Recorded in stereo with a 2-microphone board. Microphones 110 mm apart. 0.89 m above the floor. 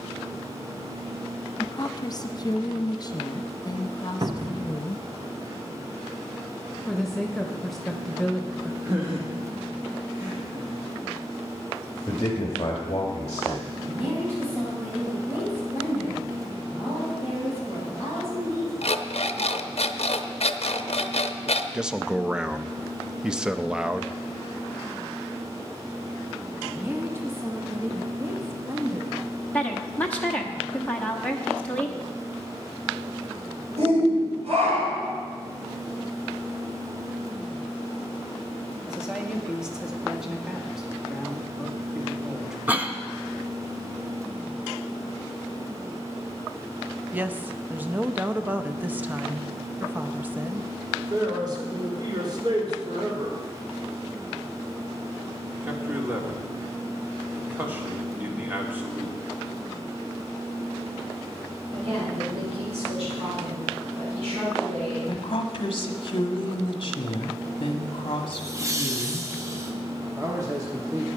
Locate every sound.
1.6 s a woman speaking: 35° left (ahead or behind), 0.8 m
4.2 s a cupboard door: 45° right (ahead or behind), 1.0 m
6.9 s a woman speaking: centre (ahead or behind), 1.1 m
8.8 s laughter: 30° right (ahead or behind), 1.6 m
12.1 s a man speaking: 35° left (ahead or behind), 1.4 m
13.8 s a woman speaking: 25° right (ahead or behind), 6.5 m
18.8 s an alarm clock: 65° left (ahead or behind), 0.7 m
21.7 s a man speaking: 10° right (ahead or behind), 0.5 m
26.6 s a woman speaking: 25° right (ahead or behind), 1.5 m
29.5 s a woman speaking: 10° left (ahead or behind), 1.2 m
33.8 s a shout: 65° right (ahead or behind), 5 m
38.9 s a man speaking: 5° right (ahead or behind), 1.8 m
42.7 s a cough: 15° right (ahead or behind), 1.2 m
47.1 s a woman speaking: 15° right (ahead or behind), 0.7 m
51.1 s a man speaking: 40° right (ahead or behind), 3 m
55.6 s a man speaking: 15° right (ahead or behind), 1.9 m
61.7 s a woman speaking: 75° right (ahead or behind), 6.5 m
65.1 s a woman speaking: 50° left (ahead or behind), 1.3 m
68.3 s laughter: 30° right (ahead or behind), 0.7 m
70.2 s a man speaking: 30° right (ahead or behind), 1.2 m